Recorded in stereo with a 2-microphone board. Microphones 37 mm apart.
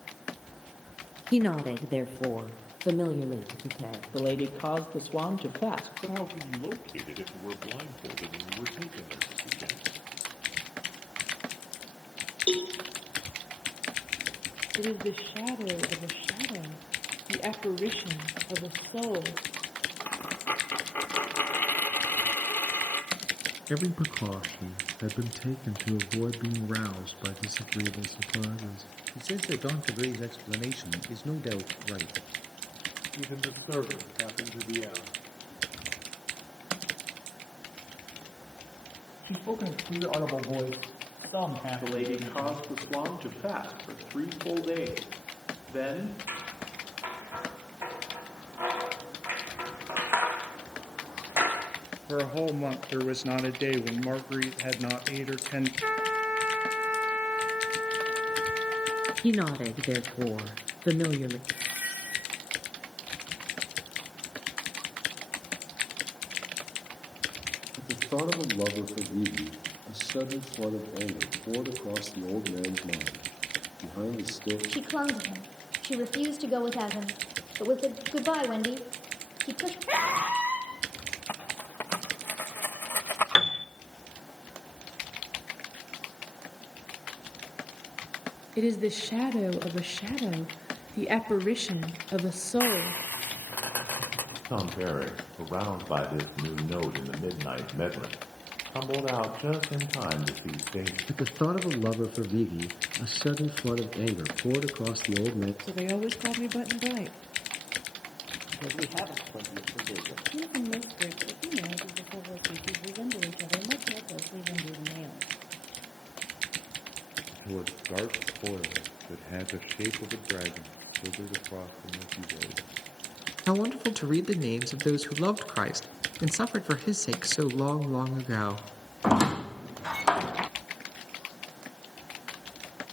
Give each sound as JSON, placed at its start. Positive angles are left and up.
{"t": 1.3, "sound": "a woman speaking", "side_deg": -5, "distance_m": 1.8}
{"t": 4.1, "sound": "a man speaking", "side_deg": 45, "distance_m": 3.0}
{"t": 6.0, "sound": "a man speaking", "side_deg": 25, "distance_m": 3.5}
{"t": 12.5, "sound": "a cowbell", "side_deg": 30, "distance_m": 4.5}
{"t": 14.8, "sound": "a woman speaking", "side_deg": 40, "distance_m": 3.0}
{"t": 20.0, "sound": "a dropped coin", "side_deg": 60, "distance_m": 1.4}
{"t": 23.7, "sound": "a man speaking", "side_deg": -25, "distance_m": 1.5}
{"t": 29.1, "sound": "a man speaking", "side_deg": 10, "distance_m": 1.7}
{"t": 33.1, "sound": "a man speaking", "side_deg": 60, "distance_m": 5.5}
{"t": 39.2, "sound": "a man speaking", "side_deg": 50, "distance_m": 4.0}
{"t": 41.8, "sound": "a man speaking", "side_deg": -20, "distance_m": 8.5}
{"t": 46.3, "sound": "scissors", "side_deg": -85, "distance_m": 8.5}
{"t": 52.1, "sound": "a man speaking", "side_deg": -15, "distance_m": 1.9}
{"t": 55.8, "sound": "a trumpet", "side_deg": -45, "distance_m": 1.4}
{"t": 59.2, "sound": "a woman speaking", "side_deg": -35, "distance_m": 1.6}
{"t": 61.5, "sound": "a squeak", "side_deg": -65, "distance_m": 9.0}
{"t": 67.8, "sound": "a man speaking", "side_deg": 5, "distance_m": 4.5}
{"t": 74.7, "sound": "a woman speaking", "side_deg": -10, "distance_m": 3.5}
{"t": 79.9, "sound": "a scream", "side_deg": -50, "distance_m": 6.0}
{"t": 81.3, "sound": "cutlery clinking", "side_deg": 60, "distance_m": 6.0}
{"t": 83.3, "sound": "a piano", "side_deg": -10, "distance_m": 0.9}
{"t": 88.6, "sound": "a woman speaking", "side_deg": 10, "distance_m": 2.5}
{"t": 92.6, "sound": "frying", "side_deg": 55, "distance_m": 5.5}
{"t": 94.5, "sound": "a man speaking", "side_deg": -70, "distance_m": 4.0}
{"t": 101.1, "sound": "a man speaking", "side_deg": -25, "distance_m": 1.4}
{"t": 105.6, "sound": "a woman speaking", "side_deg": -5, "distance_m": 2.0}
{"t": 108.5, "sound": "a man speaking", "side_deg": 60, "distance_m": 4.5}
{"t": 110.3, "sound": "a woman speaking", "side_deg": 55, "distance_m": 3.0}
{"t": 117.3, "sound": "a man speaking", "side_deg": -55, "distance_m": 2.0}
{"t": 123.5, "sound": "a man speaking", "side_deg": 0, "distance_m": 1.4}
{"t": 129.0, "sound": "a squeak", "side_deg": -15, "distance_m": 0.5}